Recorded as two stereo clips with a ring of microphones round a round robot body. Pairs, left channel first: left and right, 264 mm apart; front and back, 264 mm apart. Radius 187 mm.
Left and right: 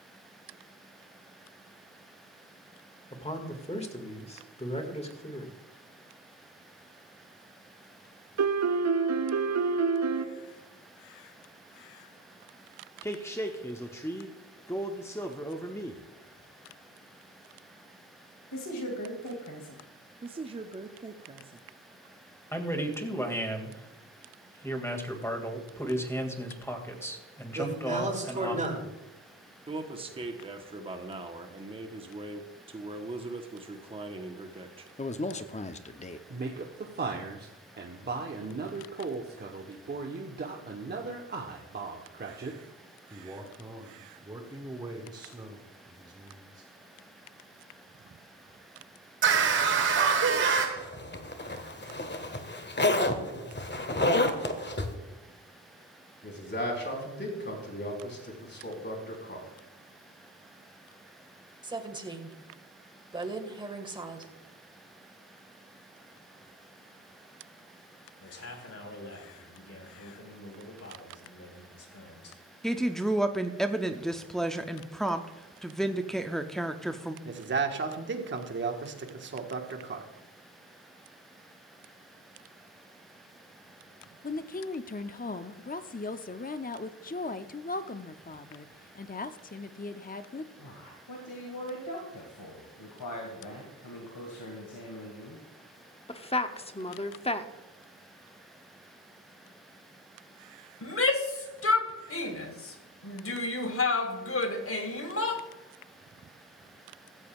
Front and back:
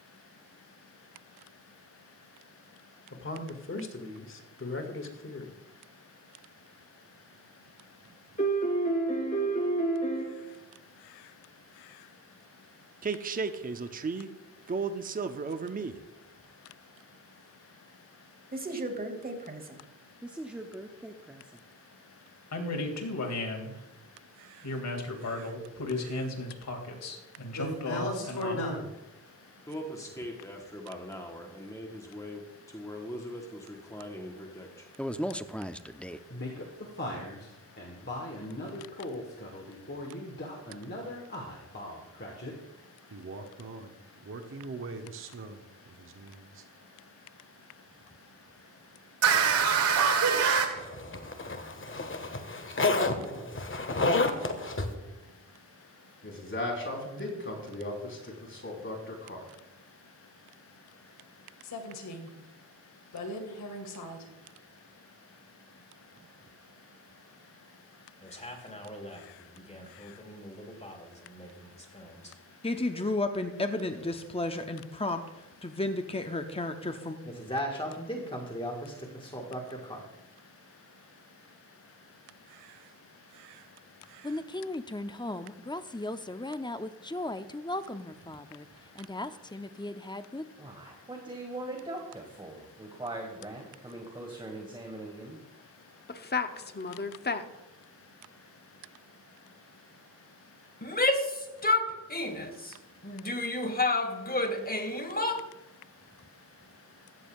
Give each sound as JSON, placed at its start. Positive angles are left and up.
{"t": 3.1, "sound": "a man speaking", "azimuth_deg": 25, "distance_m": 2.0}
{"t": 8.4, "sound": "a piano", "azimuth_deg": -70, "distance_m": 1.1}
{"t": 13.0, "sound": "a man speaking", "azimuth_deg": 165, "distance_m": 0.8}
{"t": 18.5, "sound": "a woman speaking", "azimuth_deg": 125, "distance_m": 3.0}
{"t": 20.2, "sound": "a woman speaking", "azimuth_deg": -105, "distance_m": 0.8}
{"t": 22.5, "sound": "a man speaking", "azimuth_deg": 10, "distance_m": 3.0}
{"t": 27.6, "sound": "a man speaking", "azimuth_deg": -30, "distance_m": 5.5}
{"t": 29.7, "sound": "a man speaking", "azimuth_deg": -60, "distance_m": 1.3}
{"t": 35.0, "sound": "a man speaking", "azimuth_deg": 80, "distance_m": 0.7}
{"t": 36.3, "sound": "a man speaking", "azimuth_deg": -45, "distance_m": 1.6}
{"t": 43.1, "sound": "a man speaking", "azimuth_deg": -165, "distance_m": 1.2}
{"t": 49.2, "sound": "a scream", "azimuth_deg": -145, "distance_m": 1.7}
{"t": 50.8, "sound": "a zipper", "azimuth_deg": 40, "distance_m": 1.6}
{"t": 56.2, "sound": "a man speaking", "azimuth_deg": 40, "distance_m": 4.5}
{"t": 61.6, "sound": "a woman speaking", "azimuth_deg": -20, "distance_m": 2.5}
{"t": 68.2, "sound": "a man speaking", "azimuth_deg": 65, "distance_m": 4.0}
{"t": 72.6, "sound": "a woman speaking", "azimuth_deg": 5, "distance_m": 0.8}
{"t": 77.2, "sound": "a man speaking", "azimuth_deg": -70, "distance_m": 1.7}
{"t": 84.2, "sound": "a woman speaking", "azimuth_deg": 65, "distance_m": 0.7}
{"t": 90.6, "sound": "a man speaking", "azimuth_deg": 110, "distance_m": 2.5}
{"t": 96.1, "sound": "a woman speaking", "azimuth_deg": 30, "distance_m": 1.1}
{"t": 100.8, "sound": "a shout", "azimuth_deg": 55, "distance_m": 2.5}